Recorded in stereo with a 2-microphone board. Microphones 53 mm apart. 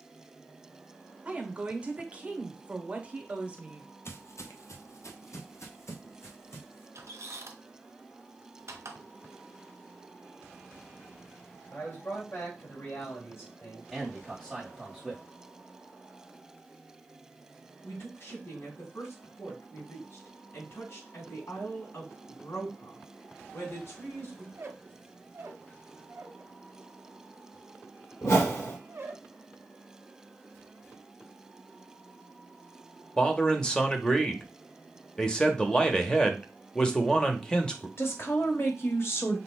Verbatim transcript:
I am going to the king for what he owes me. I was brought back to the realities of things. Andy caught sight of Tom Swift. We took shipping at the first port we reached and touched at the Isle of Ropa, where the trees were... Father and son agreed. They said the light ahead was the one on Kent's... Does color make you sort of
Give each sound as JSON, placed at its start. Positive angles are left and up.
{"t": 1.2, "sound": "a woman speaking", "side_deg": -20, "distance_m": 1.1}
{"t": 4.0, "sound": "footsteps", "side_deg": 50, "distance_m": 0.7}
{"t": 7.0, "sound": "a squeak", "side_deg": -60, "distance_m": 1.4}
{"t": 11.7, "sound": "a man speaking", "side_deg": 45, "distance_m": 2.5}
{"t": 13.9, "sound": "a man speaking", "side_deg": 0, "distance_m": 1.4}
{"t": 17.8, "sound": "a woman speaking", "side_deg": 60, "distance_m": 4.0}
{"t": 24.6, "sound": "a squeak", "side_deg": -45, "distance_m": 1.2}
{"t": 28.2, "sound": "a whoosh", "side_deg": 70, "distance_m": 1.9}
{"t": 33.2, "sound": "a man speaking", "side_deg": 15, "distance_m": 0.9}
{"t": 38.0, "sound": "a woman speaking", "side_deg": 50, "distance_m": 1.3}